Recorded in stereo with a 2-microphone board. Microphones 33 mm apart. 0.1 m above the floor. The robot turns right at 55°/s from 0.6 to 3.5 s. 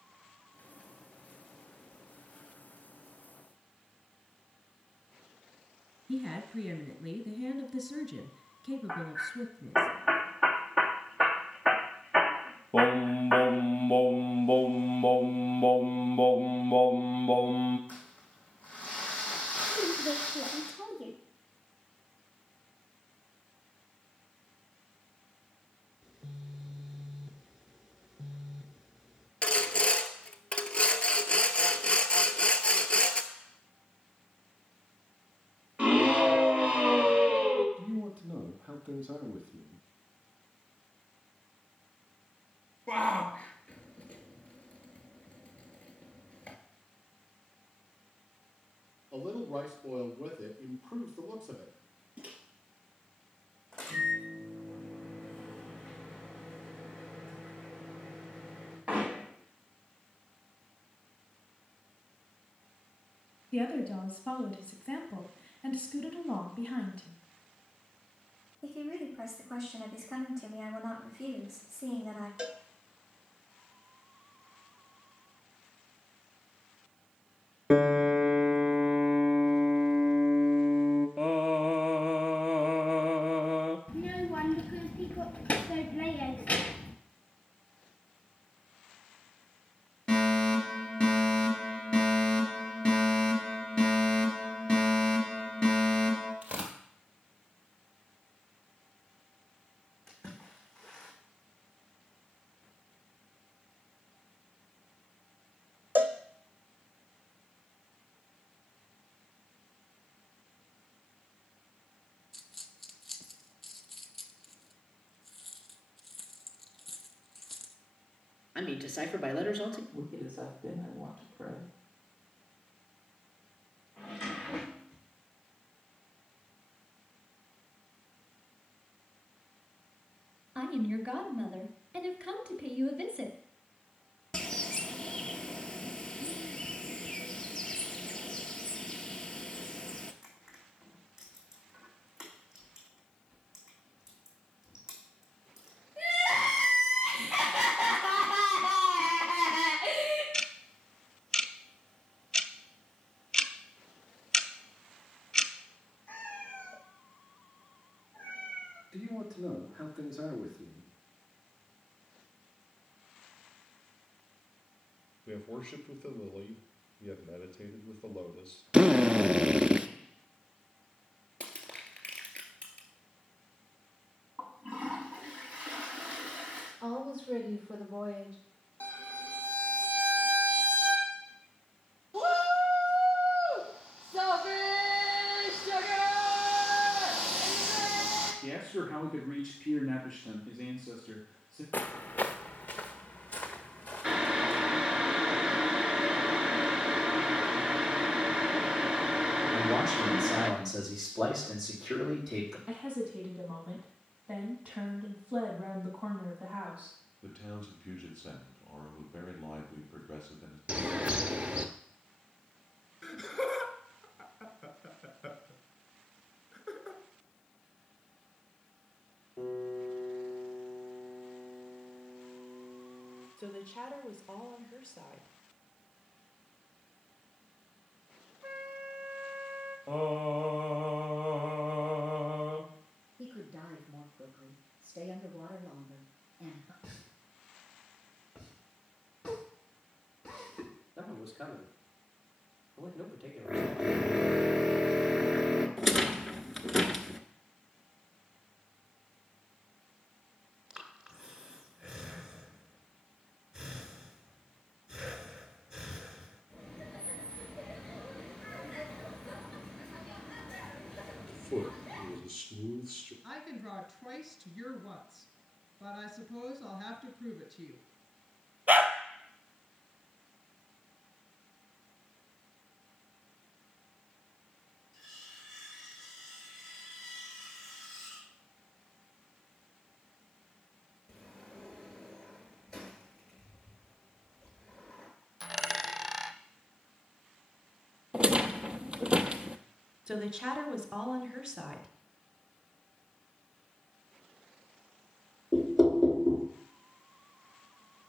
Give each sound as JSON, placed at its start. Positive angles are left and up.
{"t": 6.1, "sound": "a woman speaking", "side_deg": -10, "distance_m": 1.4}
{"t": 8.9, "sound": "hammering", "side_deg": -5, "distance_m": 3.0}
{"t": 12.7, "sound": "singing", "side_deg": 50, "distance_m": 0.8}
{"t": 17.9, "sound": "crumpling", "side_deg": 45, "distance_m": 4.0}
{"t": 19.7, "sound": "a woman speaking", "side_deg": 0, "distance_m": 3.5}
{"t": 26.0, "sound": "a phone buzzing", "side_deg": -10, "distance_m": 0.6}
{"t": 29.4, "sound": "sawing", "side_deg": 35, "distance_m": 0.6}
{"t": 35.8, "sound": "a scream", "side_deg": -30, "distance_m": 2.0}
{"t": 37.8, "sound": "a man speaking", "side_deg": -40, "distance_m": 2.0}
{"t": 42.9, "sound": "a shout", "side_deg": 40, "distance_m": 1.8}
{"t": 49.1, "sound": "a man speaking", "side_deg": -20, "distance_m": 2.5}
{"t": 52.2, "sound": "a microwave", "side_deg": -45, "distance_m": 2.0}
{"t": 53.7, "sound": "a microwave", "side_deg": 25, "distance_m": 4.0}
{"t": 58.9, "sound": "hammering", "side_deg": -40, "distance_m": 4.0}
{"t": 63.5, "sound": "a woman speaking", "side_deg": 35, "distance_m": 2.0}
{"t": 68.6, "sound": "a woman speaking", "side_deg": 0, "distance_m": 5.5}
{"t": 72.4, "sound": "a cowbell", "side_deg": -25, "distance_m": 0.7}
{"t": 77.7, "sound": "a piano", "side_deg": -25, "distance_m": 0.5}
{"t": 81.2, "sound": "singing", "side_deg": -20, "distance_m": 0.8}
{"t": 83.9, "sound": "a child speaking", "side_deg": 35, "distance_m": 0.9}
{"t": 90.1, "sound": "a fire alarm", "side_deg": 20, "distance_m": 2.5}
{"t": 96.4, "sound": "tearing paper", "side_deg": -35, "distance_m": 1.6}
{"t": 100.1, "sound": "a splash", "side_deg": 20, "distance_m": 3.0}
{"t": 106.0, "sound": "a cowbell", "side_deg": -65, "distance_m": 0.9}
{"t": 112.3, "sound": "a dropped coin", "side_deg": 5, "distance_m": 0.8}
{"t": 118.5, "sound": "a man speaking", "side_deg": 0, "distance_m": 2.0}
{"t": 119.9, "sound": "a woman speaking", "side_deg": -45, "distance_m": 5.0}
{"t": 124.0, "sound": "a drawer", "side_deg": 15, "distance_m": 4.5}
{"t": 130.6, "sound": "a woman speaking", "side_deg": -30, "distance_m": 1.7}
{"t": 134.3, "sound": "a bird", "side_deg": 20, "distance_m": 0.8}
{"t": 140.2, "sound": "crushing", "side_deg": -15, "distance_m": 3.0}
{"t": 146.0, "sound": "crying", "side_deg": -20, "distance_m": 3.0}
{"t": 150.3, "sound": "ticking", "side_deg": 15, "distance_m": 0.5}
{"t": 156.1, "sound": "a cat meowing", "side_deg": 55, "distance_m": 2.5}
{"t": 158.9, "sound": "a man speaking", "side_deg": -10, "distance_m": 4.0}
{"t": 165.3, "sound": "a man speaking", "side_deg": 20, "distance_m": 1.6}
{"t": 168.7, "sound": "a drill", "side_deg": -30, "distance_m": 0.5}
{"t": 171.4, "sound": "crushing", "side_deg": 35, "distance_m": 2.0}
{"t": 174.4, "sound": "a toilet flushing", "side_deg": -40, "distance_m": 4.5}
{"t": 176.8, "sound": "a woman speaking", "side_deg": -25, "distance_m": 4.0}
{"t": 178.8, "sound": "a violin", "side_deg": 50, "distance_m": 2.0}
{"t": 182.1, "sound": "a shout", "side_deg": -15, "distance_m": 2.5}
{"t": 188.4, "sound": "a man speaking", "side_deg": 10, "distance_m": 1.9}
{"t": 191.7, "sound": "footsteps", "side_deg": 60, "distance_m": 0.6}
{"t": 194.0, "sound": "boiling", "side_deg": -25, "distance_m": 1.2}
{"t": 199.5, "sound": "a man speaking", "side_deg": -5, "distance_m": 5.0}
{"t": 202.7, "sound": "a woman speaking", "side_deg": -35, "distance_m": 4.5}
{"t": 207.2, "sound": "a man speaking", "side_deg": 15, "distance_m": 2.0}
{"t": 210.7, "sound": "a bird", "side_deg": -35, "distance_m": 0.9}
{"t": 213.0, "sound": "laughter", "side_deg": 5, "distance_m": 1.2}
{"t": 219.4, "sound": "a piano", "side_deg": 20, "distance_m": 1.3}
{"t": 223.4, "sound": "a woman speaking", "side_deg": 25, "distance_m": 1.8}
{"t": 228.4, "sound": "a flute", "side_deg": -50, "distance_m": 1.4}
{"t": 229.9, "sound": "singing", "side_deg": -35, "distance_m": 3.0}
{"t": 233.2, "sound": "a woman speaking", "side_deg": -45, "distance_m": 4.5}
{"t": 236.8, "sound": "a pop", "side_deg": 20, "distance_m": 6.5}
{"t": 241.0, "sound": "a man speaking", "side_deg": -15, "distance_m": 3.0}
{"t": 243.4, "sound": "a drill", "side_deg": -20, "distance_m": 1.2}
{"t": 245.8, "sound": "a rattle", "side_deg": 5, "distance_m": 0.9}
{"t": 250.7, "sound": "breathing", "side_deg": -20, "distance_m": 1.3}
{"t": 256.5, "sound": "laughter", "side_deg": 20, "distance_m": 2.0}
{"t": 261.2, "sound": "a man speaking", "side_deg": 5, "distance_m": 2.5}
{"t": 263.2, "sound": "a woman speaking", "side_deg": -10, "distance_m": 1.5}
{"t": 268.7, "sound": "a dog barking", "side_deg": -55, "distance_m": 1.2}
{"t": 274.9, "sound": "cutlery clinking", "side_deg": 5, "distance_m": 3.0}
{"t": 281.1, "sound": "a sliding door", "side_deg": 15, "distance_m": 2.0}
{"t": 285.4, "sound": "a dropped coin", "side_deg": -5, "distance_m": 0.7}
{"t": 288.1, "sound": "a rattle", "side_deg": -30, "distance_m": 0.6}
{"t": 290.1, "sound": "a woman speaking", "side_deg": -25, "distance_m": 1.3}
{"t": 295.5, "sound": "knocking", "side_deg": -5, "distance_m": 0.8}